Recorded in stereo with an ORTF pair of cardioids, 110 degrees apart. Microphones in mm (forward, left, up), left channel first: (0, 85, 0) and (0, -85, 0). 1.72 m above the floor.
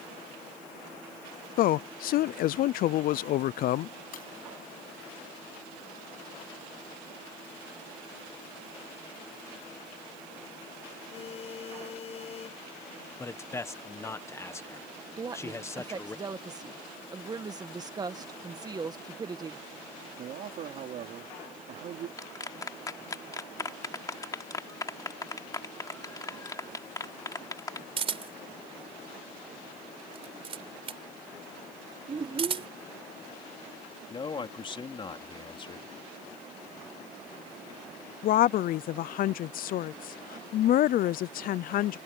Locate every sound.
1.6 s a man speaking: 60° left
4.1 s breaking glass: 60° left
11.1 s a phone buzzing: 40° left
13.2 s a man speaking: 15° left
15.2 s a woman speaking: 25° right
20.2 s a man speaking: 60° right
22.2 s a clap: 20° left
28.0 s a camera shutter: 35° right
32.1 s a child speaking: 30° right
34.1 s a man speaking: 30° left
38.2 s a woman speaking: 60° left